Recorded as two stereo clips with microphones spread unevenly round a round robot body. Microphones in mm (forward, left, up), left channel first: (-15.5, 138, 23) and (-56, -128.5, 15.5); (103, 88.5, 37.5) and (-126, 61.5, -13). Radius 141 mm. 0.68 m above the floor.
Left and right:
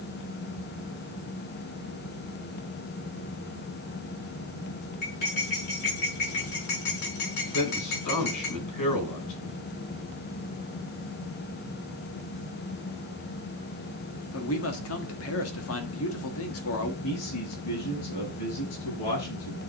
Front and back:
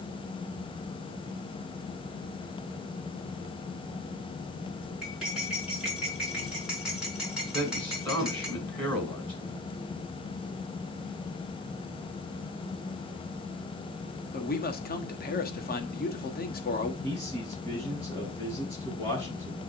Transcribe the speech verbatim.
That astonishment paralyzed me. But we must come to Paris to find beautiful things for our... He sees visions of visits to Washington.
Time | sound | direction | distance
5.0 | cutlery clinking | 100° left | 5.5 m
7.5 | a man speaking | 90° left | 5.5 m
14.3 | a man speaking | 60° left | 1.5 m
17.0 | a man speaking | 85° left | 5.5 m